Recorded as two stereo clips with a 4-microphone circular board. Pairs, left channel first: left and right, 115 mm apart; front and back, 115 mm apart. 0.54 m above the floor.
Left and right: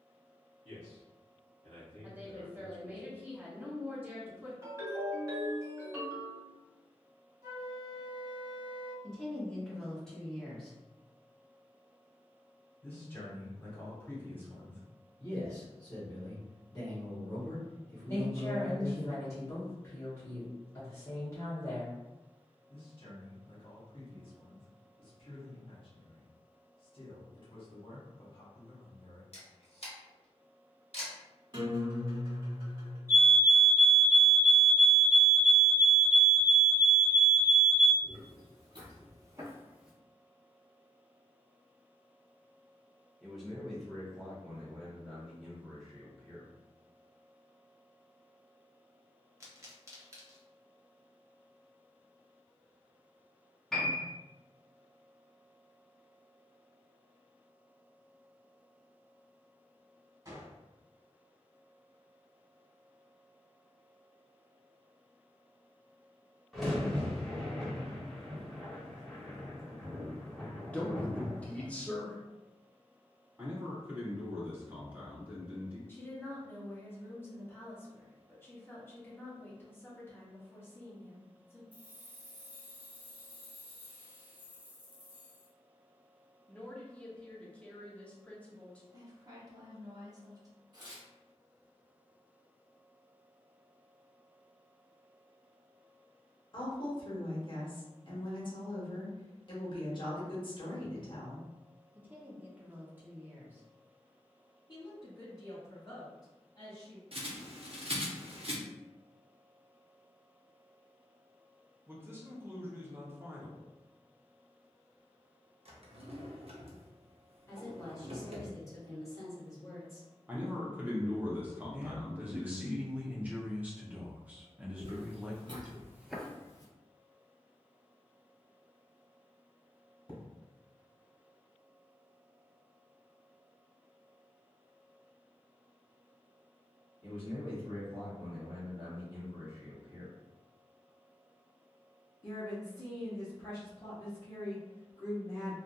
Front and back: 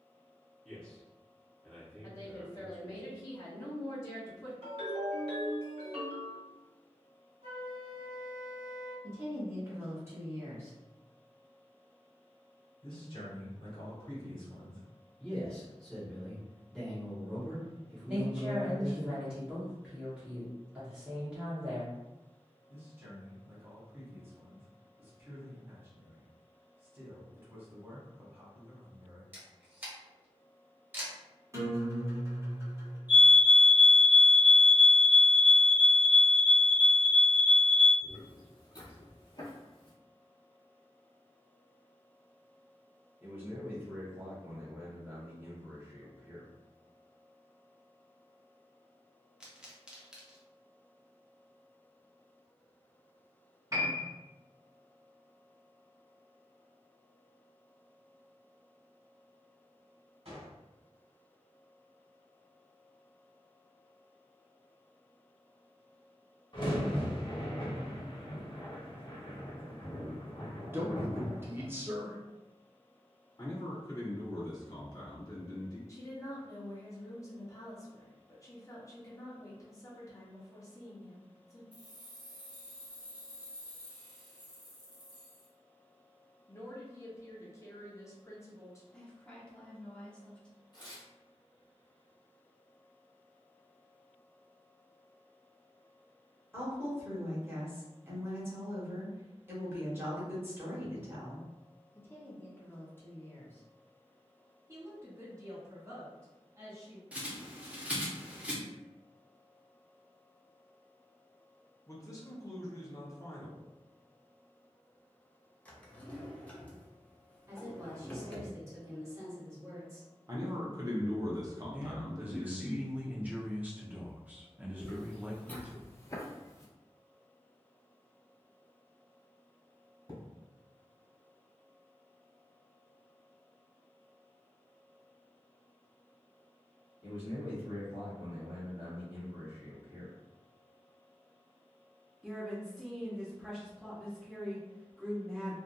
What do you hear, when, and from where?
0.7 s a man speaking: 80° left, 0.9 m
2.0 s a woman speaking: 30° right, 0.9 m
4.6 s a ringtone: 150° right, 1.5 m
7.4 s a flute: 150° right, 1.4 m
9.0 s a woman speaking: 170° left, 1.1 m
12.8 s a man speaking: 20° left, 1.4 m
15.2 s a man speaking: 85° left, 1.1 m
18.1 s a woman speaking: 110° left, 1.1 m
22.7 s a man speaking: 115° left, 1.3 m
29.3 s a camera shutter: 110° left, 1.0 m
31.5 s a guitar: 125° right, 1.5 m
33.1 s a fire alarm: 125° right, 1.9 m
38.0 s footsteps: 55° right, 1.4 m; by 39.9 s 5° right, 0.7 m
43.2 s a man speaking: 175° right, 0.8 m
49.4 s a pop: 105° right, 0.8 m
53.7 s a piano: 175° left, 0.8 m
60.2 s a gunshot: 150° right, 1.5 m
66.5 s a crack: straight ahead, 1.1 m
70.7 s a man speaking: 150° left, 0.7 m
73.4 s a man speaking: 30° right, 1.6 m
75.9 s a woman speaking: 35° left, 0.9 m
81.7 s keys jangling: 160° right, 0.7 m
86.5 s a woman speaking: 20° left, 0.7 m
88.9 s a woman speaking: 75° right, 0.7 m
90.7 s tearing paper: 45° right, 0.9 m
96.5 s a woman speaking: 120° left, 1.1 m
102.0 s a woman speaking: 40° right, 0.7 m
104.7 s a woman speaking: 135° left, 1.8 m
107.1 s a bird: 105° right, 0.8 m
111.9 s a man speaking: 35° right, 0.8 m
115.7 s a drawer: 75° right, 0.6 m
117.5 s a woman speaking: 135° left, 1.5 m
120.3 s a man speaking: 155° right, 0.8 m
121.7 s a man speaking: 135° right, 0.6 m
124.8 s footsteps: 80° right, 1.2 m; by 126.7 s 55° left, 0.7 m
130.1 s a thud: 40° left, 1.1 m
137.0 s a man speaking: 120° right, 1.6 m
142.2 s a woman speaking: 100° left, 0.7 m